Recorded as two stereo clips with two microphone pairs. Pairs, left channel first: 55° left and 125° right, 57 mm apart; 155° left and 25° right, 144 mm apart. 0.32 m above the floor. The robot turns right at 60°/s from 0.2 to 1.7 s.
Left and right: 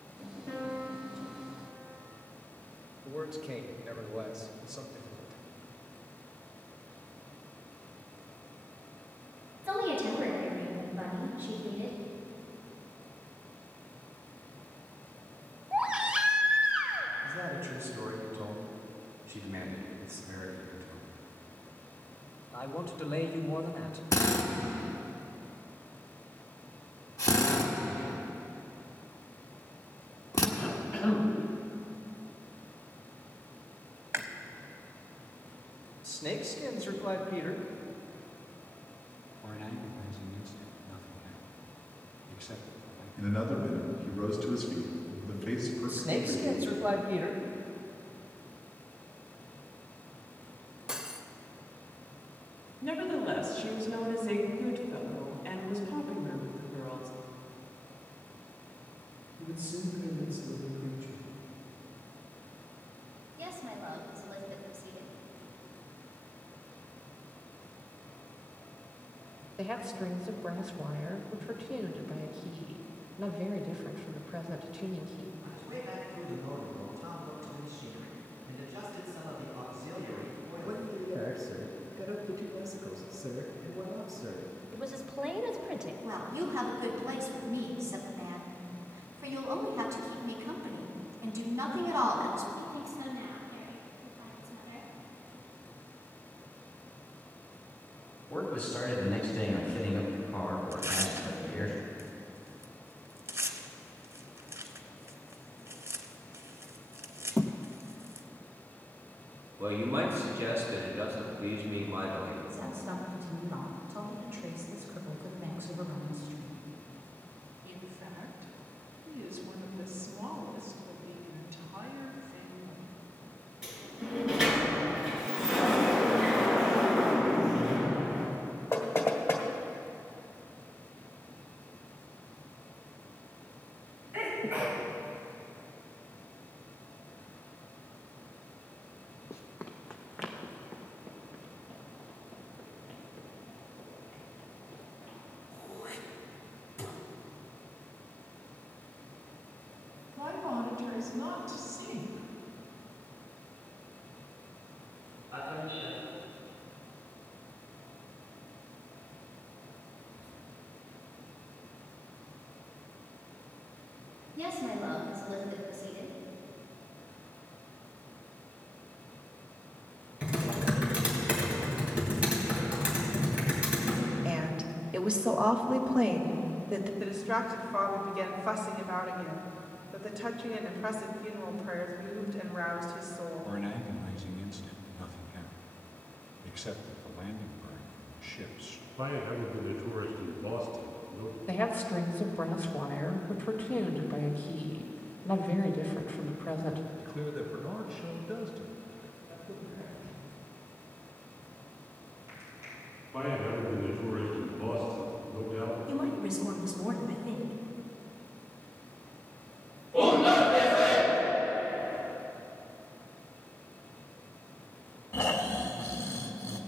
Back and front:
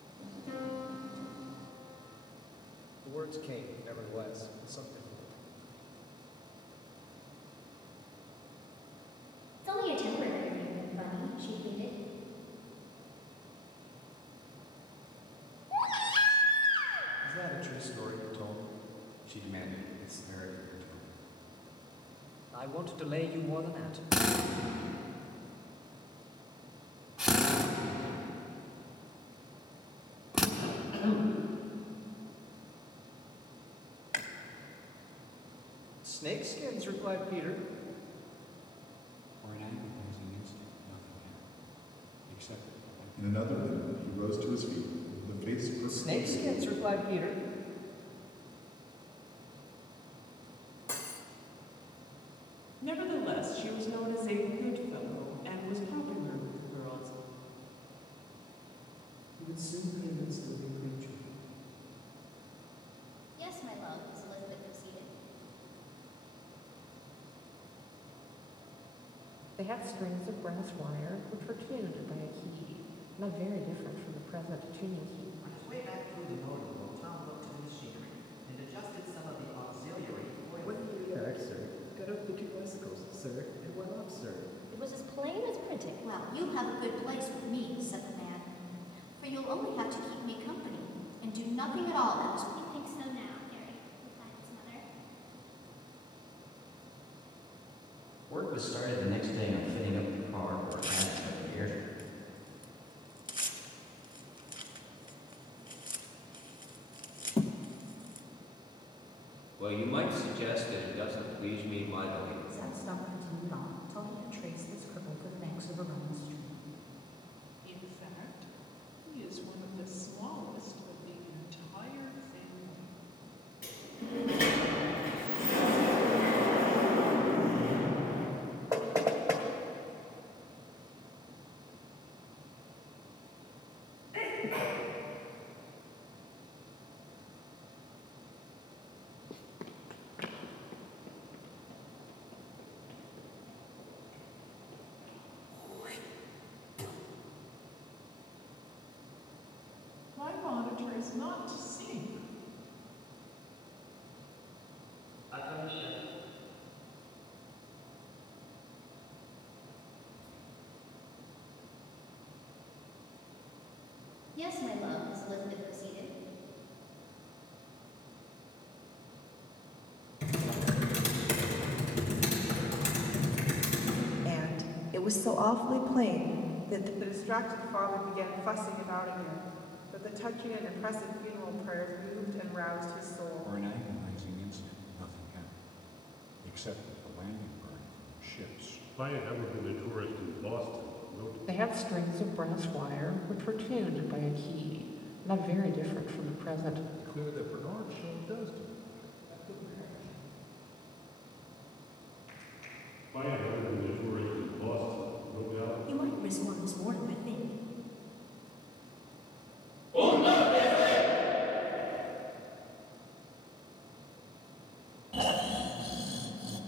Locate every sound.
0.5 s a piano: 110° left, 4 m; by 2.0 s 175° right, 4 m
3.0 s a man speaking: 170° left, 1.2 m
9.6 s a woman speaking: straight behind, 4.5 m
15.7 s a baby crying: 175° right, 0.8 m
17.2 s a man speaking: 160° right, 2.5 m
22.5 s a man speaking: 60° left, 1.1 m
24.1 s a drill: 60° left, 1.0 m
30.6 s a cough: 110° left, 2.5 m
34.1 s chewing: 165° right, 0.6 m
36.0 s a man speaking: 45° left, 0.9 m
39.4 s a man speaking: 125° left, 2 m
43.2 s a man speaking: 140° left, 3 m
45.9 s a man speaking: 100° right, 1.1 m
50.9 s cutlery clinking: 165° right, 0.6 m
52.8 s a woman speaking: 120° left, 2 m
59.4 s a man speaking: 175° left, 4 m
63.4 s a woman speaking: 150° right, 1.8 m
69.6 s a woman speaking: 75° right, 1.0 m
75.4 s a man speaking: 135° right, 2.5 m
80.6 s a man speaking: 130° right, 3.5 m
84.7 s a woman speaking: 60° right, 1.0 m
86.0 s a woman speaking: 150° right, 2 m
92.5 s a woman speaking: 125° right, 3.5 m
98.3 s a man speaking: 105° left, 1.9 m
100.7 s tearing paper: 85° right, 0.7 m
107.4 s a thud: 110° left, 0.7 m
109.6 s a man speaking: 170° right, 3.5 m
112.5 s a woman speaking: 140° right, 1.6 m
117.6 s a woman speaking: 165° right, 2.0 m
123.6 s a sliding door: 155° left, 2.5 m
128.7 s knocking: 35° left, 1.3 m
134.1 s a sneeze: 165° right, 1.4 m
139.3 s running footsteps: 95° left, 0.7 m; by 145.2 s 170° left, 7 m
145.5 s throat clearing: 80° left, 1.9 m
150.2 s a woman speaking: 135° right, 3 m
155.3 s a man speaking: 140° right, 3 m
160.0 s whispering: 165° left, 4 m
164.4 s a woman speaking: 175° right, 2.5 m
170.2 s typing on a keyboard: 170° left, 2 m
174.2 s a woman speaking: 160° right, 0.9 m
177.0 s a woman speaking: 175° left, 1.0 m
183.4 s a man speaking: 45° right, 1.0 m
189.0 s a man speaking: 125° right, 3 m
191.5 s a woman speaking: 75° left, 1.0 m
197.0 s a man speaking: 70° right, 1.3 m
199.2 s a crack: 165° right, 4.5 m
203.1 s a man speaking: 135° left, 3 m
205.9 s a woman speaking: 165° left, 2 m
209.9 s a shout: 145° left, 1.9 m
215.1 s snoring: 20° left, 0.9 m